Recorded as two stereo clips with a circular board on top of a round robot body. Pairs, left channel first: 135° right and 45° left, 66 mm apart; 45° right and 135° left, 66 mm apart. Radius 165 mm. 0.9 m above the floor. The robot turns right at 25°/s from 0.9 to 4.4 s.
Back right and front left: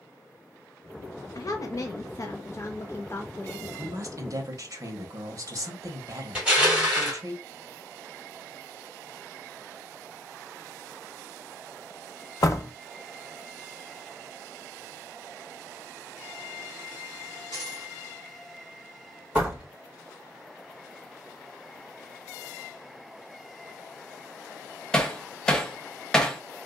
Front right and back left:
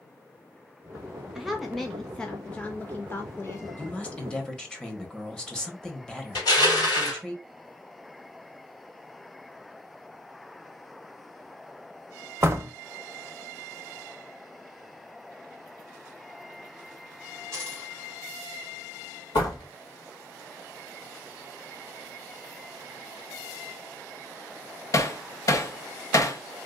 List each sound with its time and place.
1.4 s a woman speaking: 140° right, 0.7 m; by 3.7 s 85° right, 0.7 m
3.8 s a woman speaking: 15° left, 1.3 m; by 7.3 s 35° left, 1.3 m
6.3 s crushing: 30° right, 1.7 m
12.4 s a door slam: 170° right, 0.7 m
17.5 s a dropped coin: 35° left, 0.7 m
19.4 s a door slam: 35° right, 1.9 m
24.9 s hammering: 60° right, 0.9 m